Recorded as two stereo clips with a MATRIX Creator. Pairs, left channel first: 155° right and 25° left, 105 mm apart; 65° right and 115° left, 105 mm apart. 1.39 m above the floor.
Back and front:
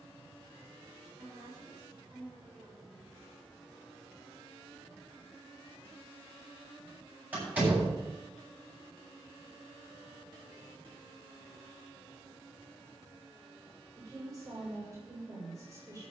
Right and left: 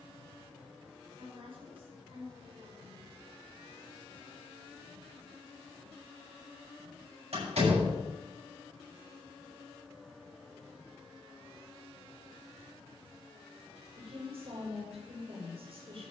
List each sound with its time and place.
1.1 s a woman speaking: 70° left, 6.5 m
7.3 s a door slam: 100° left, 7.5 m
14.0 s a woman speaking: 85° left, 6 m